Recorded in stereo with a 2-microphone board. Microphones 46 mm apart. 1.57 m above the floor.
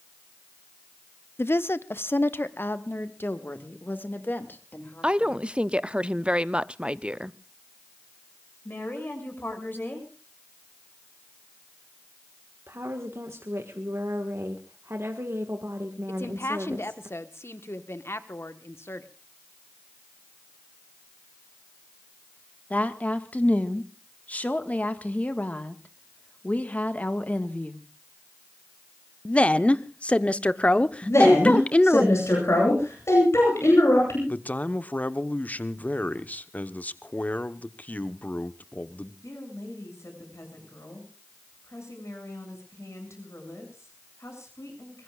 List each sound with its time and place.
1.4 s a woman speaking: 55° left (ahead or behind), 0.5 m; by 5.5 s 45° left (ahead or behind), 3 m
5.0 s a woman speaking: 25° right (ahead or behind), 0.5 m
8.7 s a woman speaking: 50° left (ahead or behind), 6.5 m
12.7 s a woman speaking: 70° right (ahead or behind), 1.6 m
16.1 s a woman speaking: 65° left (ahead or behind), 1.3 m
22.7 s a woman speaking: 35° left (ahead or behind), 1.5 m
29.2 s a woman speaking: 25° left (ahead or behind), 0.8 m
31.0 s a woman speaking: 75° left (ahead or behind), 9 m
34.3 s a man speaking: 35° left (ahead or behind), 1.0 m
39.2 s a woman speaking: 85° left, 7.5 m